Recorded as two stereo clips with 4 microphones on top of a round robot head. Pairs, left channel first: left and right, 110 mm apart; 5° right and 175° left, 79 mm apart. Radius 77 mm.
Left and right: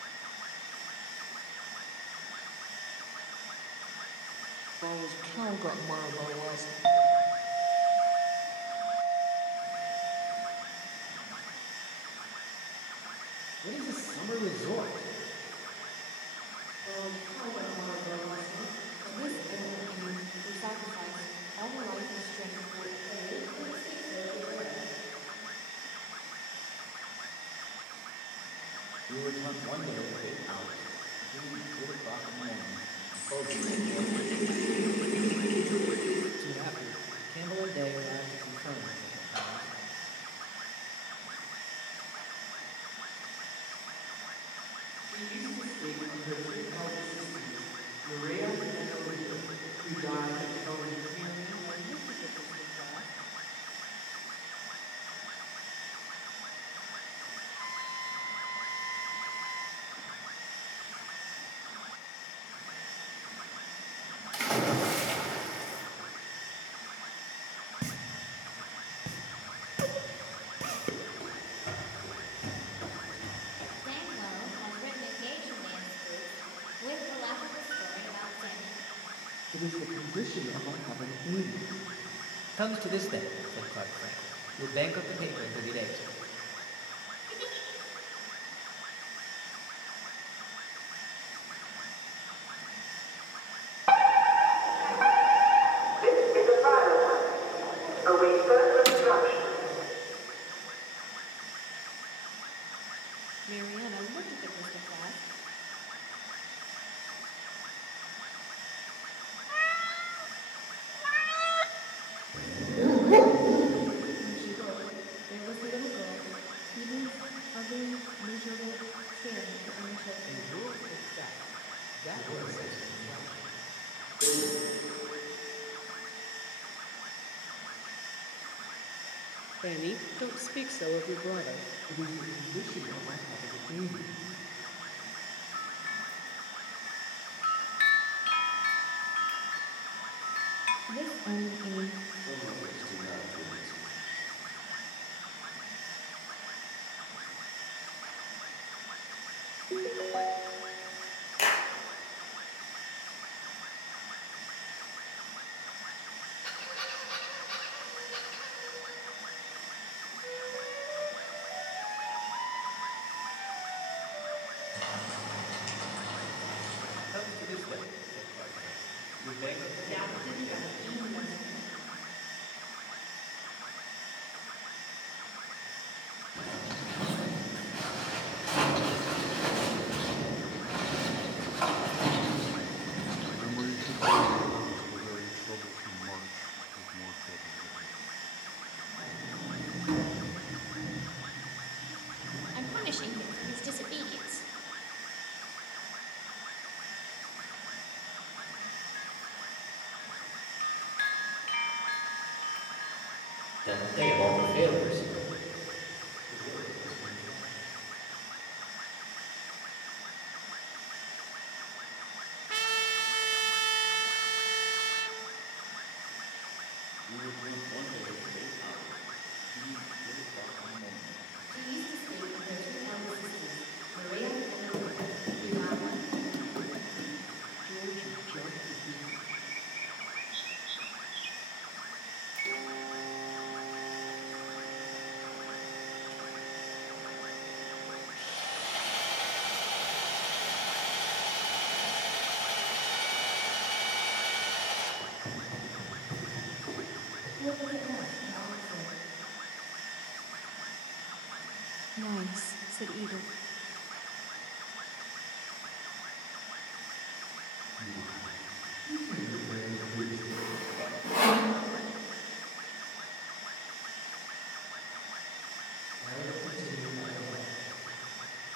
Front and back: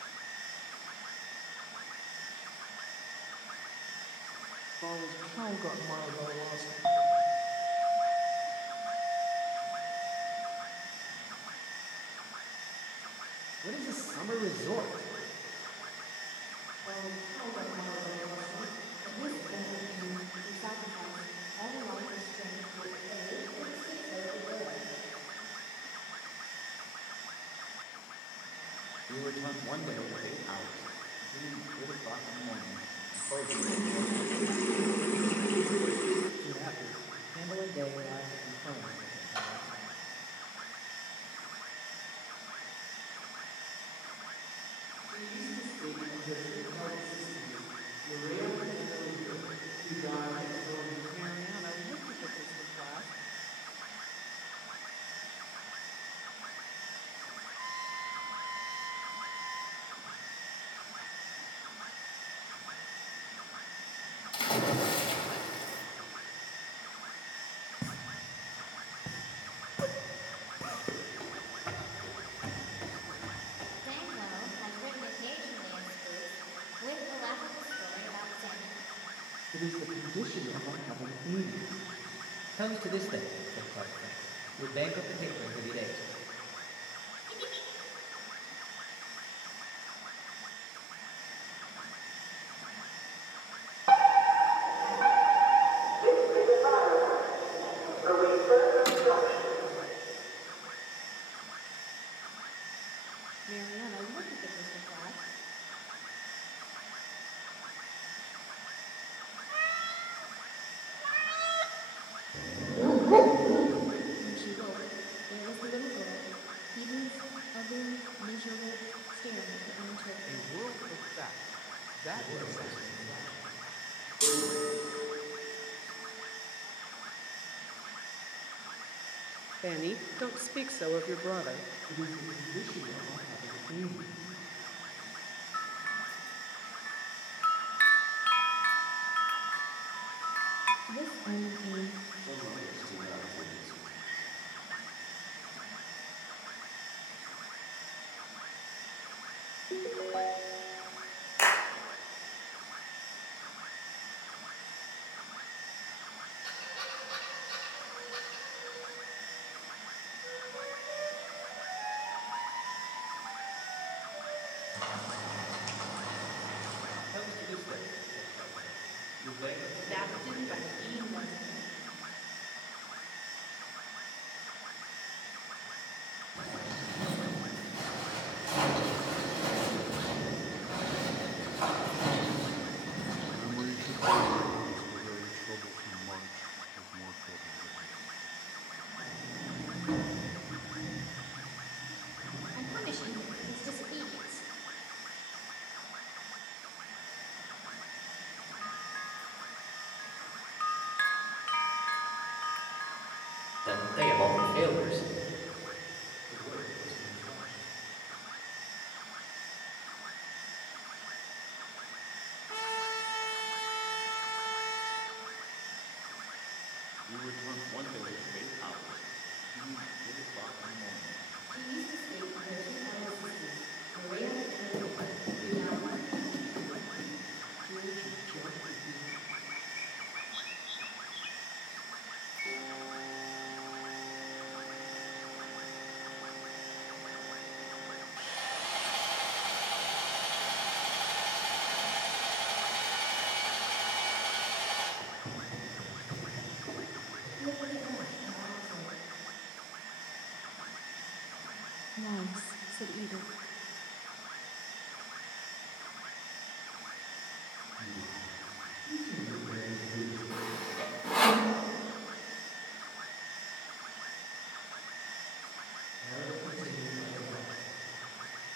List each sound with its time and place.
4.8 s a woman speaking: 75° right, 1.0 m; by 6.7 s 160° right, 1.7 m
6.8 s a clink: 125° right, 1.1 m
13.6 s a man speaking: 115° left, 1.2 m
16.9 s a woman speaking: 135° left, 4 m
19.1 s a woman speaking: 145° right, 2.5 m
23.1 s a woman speaking: 140° left, 6.5 m
29.1 s a man speaking: 35° left, 1.9 m
33.1 s a running tap: 55° left, 0.6 m
36.4 s a man speaking: 115° right, 1.1 m
39.4 s a clap: 140° left, 6.5 m
45.1 s a woman speaking: 170° right, 4.5 m
51.1 s a woman speaking: 105° left, 1.5 m
57.5 s a trumpet: 145° left, 1.6 m
64.3 s a splash: 5° right, 2 m
67.8 s a pop: 75° right, 0.8 m
71.2 s running footsteps: 95° left, 4 m; by 73.7 s 125° left, 4.5 m
73.8 s a woman speaking: 135° left, 2.5 m
77.7 s a piano: 140° right, 1.1 m
79.5 s a man speaking: 145° left, 1.1 m
82.6 s a man speaking: 145° right, 1.4 m
87.3 s a giggle: straight ahead, 2.5 m
93.9 s a fire alarm: 170° right, 2 m
98.8 s hammering: 125° right, 1.4 m
103.5 s a woman speaking: 110° right, 0.9 m
109.5 s a cat meowing: 170° left, 0.6 m
112.3 s a dog barking: 105° right, 1.5 m
114.2 s a woman speaking: 15° left, 1.6 m
120.3 s a man speaking: 95° left, 1.2 m
122.1 s a man speaking: 160° left, 5 m
124.2 s a chime: 75° left, 4 m
129.6 s a woman speaking: 105° left, 0.6 m
131.9 s a man speaking: 150° left, 1.5 m
135.5 s a bell: 60° left, 0.8 m
140.8 s a woman speaking: 15° right, 0.7 m
142.2 s a man speaking: 135° left, 2.5 m
143.8 s a clink: 130° left, 3 m
149.7 s a ringtone: straight ahead, 0.6 m
151.4 s a clap: 55° left, 1.0 m
156.4 s a squeak: 170° left, 4.5 m
160.2 s a flute: 165° left, 4.5 m
164.7 s frying: 125° left, 4 m
167.1 s a man speaking: 160° left, 3 m
169.7 s a woman speaking: 95° left, 4 m
176.3 s a zipper: 175° left, 6 m
183.3 s a man speaking: 140° left, 0.6 m
189.0 s a sliding door: 130° right, 3 m
192.5 s a woman speaking: 125° right, 1.4 m
198.6 s a bell: 55° left, 0.7 m
203.7 s a man speaking: 105° left, 5 m
206.3 s a man speaking: 110° left, 6.5 m
212.5 s a trumpet: 80° right, 0.6 m
217.1 s a man speaking: 95° left, 2 m
221.5 s a woman speaking: 145° right, 5 m
224.7 s running footsteps: 175° right, 1.5 m; by 227.1 s 135° right, 2.5 m
227.7 s a woman speaking: 165° left, 1.9 m
229.1 s a bird: 40° right, 0.6 m
232.3 s a microwave: 115° right, 1.5 m
238.2 s sawing: 110° left, 5.5 m
245.0 s footsteps: 175° left, 5 m; by 247.3 s 155° left, 7.5 m
247.4 s a woman speaking: 135° right, 3.5 m
252.0 s a woman speaking: 50° right, 0.5 m
257.8 s a man speaking: 155° right, 5.5 m
260.3 s sawing: 75° left, 2 m
266.0 s a man speaking: 155° left, 6.5 m